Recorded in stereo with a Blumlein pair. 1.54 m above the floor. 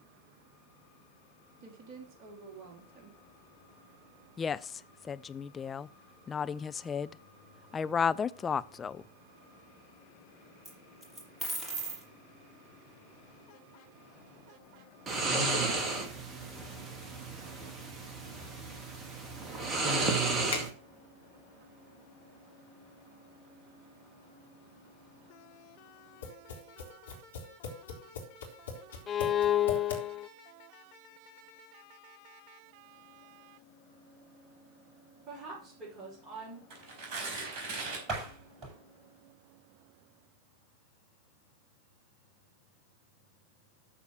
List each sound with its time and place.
1.6 s a woman speaking: 40° right, 3.5 m
4.4 s a woman speaking: 20° left, 0.5 m
10.7 s a dropped coin: 10° right, 5 m
15.1 s snoring: 20° right, 2 m
20.5 s a finger snap: 65° left, 2 m
26.2 s tapping: 65° left, 4 m
29.1 s a violin: 25° left, 0.6 m
35.3 s a woman speaking: 30° right, 5.5 m
36.7 s tearing paper: 40° right, 4.5 m
38.1 s a door slam: 25° right, 8 m